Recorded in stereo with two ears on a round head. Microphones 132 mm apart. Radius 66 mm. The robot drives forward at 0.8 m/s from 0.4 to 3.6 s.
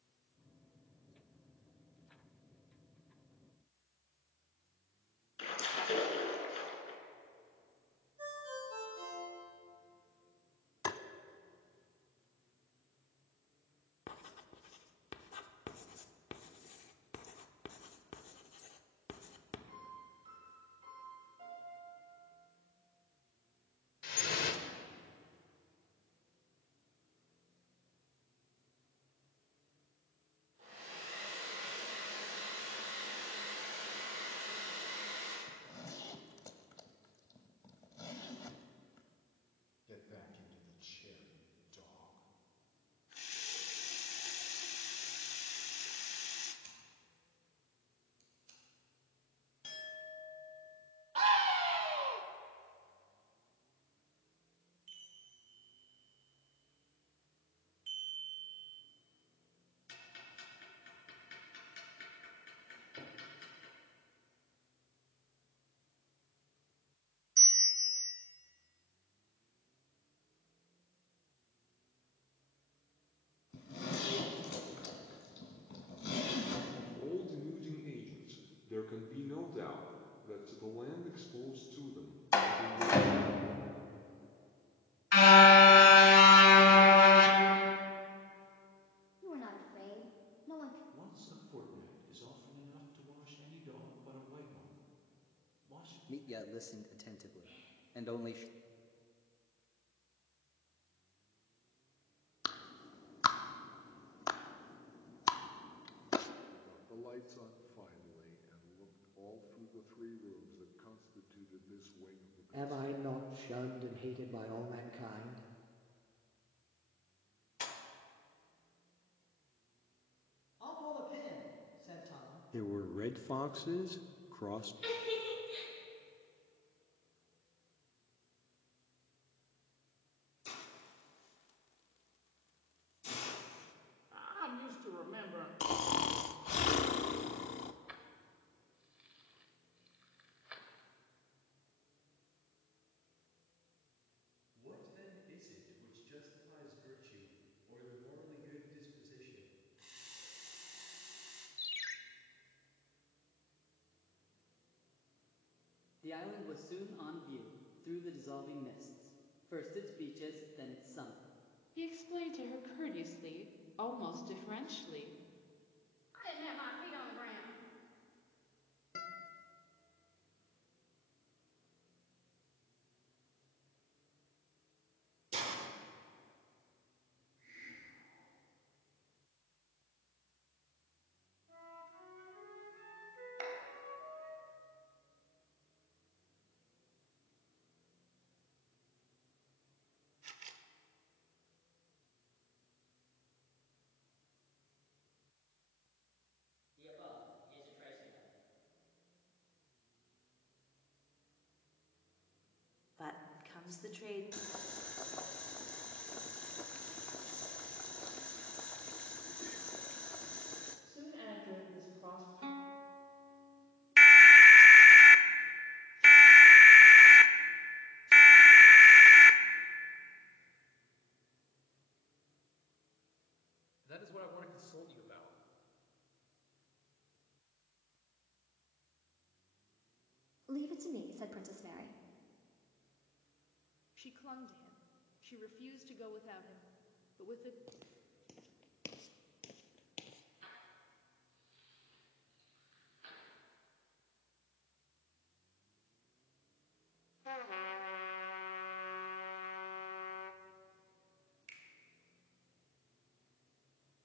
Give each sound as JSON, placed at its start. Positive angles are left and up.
{"t": 5.4, "sound": "a splash", "side_deg": 45, "distance_m": 1.9}
{"t": 8.2, "sound": "a ringtone", "side_deg": -35, "distance_m": 7.5}
{"t": 10.8, "sound": "tapping", "side_deg": 25, "distance_m": 0.6}
{"t": 14.1, "sound": "writing", "side_deg": 45, "distance_m": 0.7}
{"t": 19.7, "sound": "a piano", "side_deg": -35, "distance_m": 3.5}
{"t": 24.0, "sound": "dripping", "side_deg": 60, "distance_m": 1.2}
{"t": 30.6, "sound": "a hair dryer", "side_deg": -50, "distance_m": 4.0}
{"t": 35.5, "sound": "a zipper", "side_deg": 25, "distance_m": 0.9}
{"t": 39.9, "sound": "a man speaking", "side_deg": 30, "distance_m": 2.0}
{"t": 43.1, "sound": "a running tap", "side_deg": 45, "distance_m": 0.8}
{"t": 46.6, "sound": "scissors", "side_deg": -55, "distance_m": 3.0}
{"t": 49.6, "sound": "a clink", "side_deg": 45, "distance_m": 1.8}
{"t": 51.1, "sound": "a scream", "side_deg": -45, "distance_m": 1.4}
{"t": 54.9, "sound": "a chime", "side_deg": -50, "distance_m": 1.6}
{"t": 59.9, "sound": "ticking", "side_deg": 70, "distance_m": 4.5}
{"t": 62.7, "sound": "a cupboard door", "side_deg": -55, "distance_m": 1.9}
{"t": 67.4, "sound": "a bell", "side_deg": -25, "distance_m": 1.0}
{"t": 73.5, "sound": "a zipper", "side_deg": 85, "distance_m": 3.0}
{"t": 76.8, "sound": "a man speaking", "side_deg": 10, "distance_m": 1.4}
{"t": 82.3, "sound": "a door slam", "side_deg": 20, "distance_m": 2.5}
{"t": 85.1, "sound": "a car horn", "side_deg": 70, "distance_m": 2.5}
{"t": 89.2, "sound": "a woman speaking", "side_deg": 25, "distance_m": 1.1}
{"t": 90.9, "sound": "a man speaking", "side_deg": -35, "distance_m": 2.0}
{"t": 96.1, "sound": "a man speaking", "side_deg": 20, "distance_m": 0.6}
{"t": 97.5, "sound": "whispering", "side_deg": -15, "distance_m": 6.5}
{"t": 102.5, "sound": "a clap", "side_deg": 25, "distance_m": 0.6}
{"t": 106.5, "sound": "a man speaking", "side_deg": 15, "distance_m": 1.1}
{"t": 112.5, "sound": "a man speaking", "side_deg": -35, "distance_m": 0.8}
{"t": 117.6, "sound": "a pop", "side_deg": 50, "distance_m": 1.4}
{"t": 120.6, "sound": "a man speaking", "side_deg": 40, "distance_m": 5.0}
{"t": 122.5, "sound": "a man speaking", "side_deg": 20, "distance_m": 0.7}
{"t": 124.8, "sound": "a giggle", "side_deg": 0, "distance_m": 6.0}
{"t": 130.4, "sound": "a hiss", "side_deg": 40, "distance_m": 1.0}
{"t": 134.1, "sound": "a woman speaking", "side_deg": -25, "distance_m": 1.8}
{"t": 135.6, "sound": "snoring", "side_deg": 50, "distance_m": 0.5}
{"t": 137.9, "sound": "keys jangling", "side_deg": -10, "distance_m": 1.1}
{"t": 144.6, "sound": "a man speaking", "side_deg": -75, "distance_m": 3.5}
{"t": 149.8, "sound": "a running tap", "side_deg": -5, "distance_m": 2.5}
{"t": 151.6, "sound": "a ringtone", "side_deg": 15, "distance_m": 0.5}
{"t": 156.0, "sound": "a man speaking", "side_deg": 20, "distance_m": 1.0}
{"t": 161.8, "sound": "a woman speaking", "side_deg": 40, "distance_m": 1.3}
{"t": 166.1, "sound": "a woman speaking", "side_deg": 15, "distance_m": 2.5}
{"t": 168.9, "sound": "a guitar", "side_deg": 55, "distance_m": 1.2}
{"t": 175.3, "sound": "a hiss", "side_deg": -45, "distance_m": 1.5}
{"t": 177.2, "sound": "a hiss", "side_deg": -55, "distance_m": 5.5}
{"t": 181.5, "sound": "a flute", "side_deg": -70, "distance_m": 2.5}
{"t": 183.4, "sound": "a clap", "side_deg": -55, "distance_m": 2.5}
{"t": 190.2, "sound": "a camera shutter", "side_deg": -50, "distance_m": 0.8}
{"t": 196.8, "sound": "a man speaking", "side_deg": -75, "distance_m": 6.0}
{"t": 203.0, "sound": "a woman speaking", "side_deg": 0, "distance_m": 1.5}
{"t": 204.3, "sound": "boiling", "side_deg": 10, "distance_m": 0.9}
{"t": 210.9, "sound": "a woman speaking", "side_deg": -30, "distance_m": 2.0}
{"t": 212.4, "sound": "a guitar", "side_deg": -35, "distance_m": 1.0}
{"t": 214.0, "sound": "an alarm", "side_deg": 0, "distance_m": 0.8}
{"t": 223.8, "sound": "a man speaking", "side_deg": 65, "distance_m": 1.5}
{"t": 230.5, "sound": "a woman speaking", "side_deg": -25, "distance_m": 1.0}
{"t": 234.0, "sound": "a woman speaking", "side_deg": 40, "distance_m": 0.8}
{"t": 237.7, "sound": "footsteps", "side_deg": -20, "distance_m": 0.8}
{"t": 240.4, "sound": "keys jangling", "side_deg": -50, "distance_m": 4.5}
{"t": 247.2, "sound": "a trumpet", "side_deg": 45, "distance_m": 0.8}
{"t": 251.5, "sound": "a finger snap", "side_deg": -55, "distance_m": 2.0}